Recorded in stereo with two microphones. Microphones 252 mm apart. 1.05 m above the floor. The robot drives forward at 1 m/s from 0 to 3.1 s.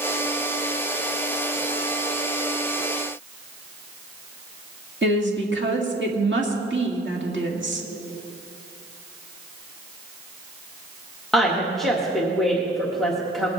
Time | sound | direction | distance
5.0 | a woman speaking | 50° right (ahead or behind) | 2.0 m
11.3 | a woman speaking | centre (ahead or behind) | 1.5 m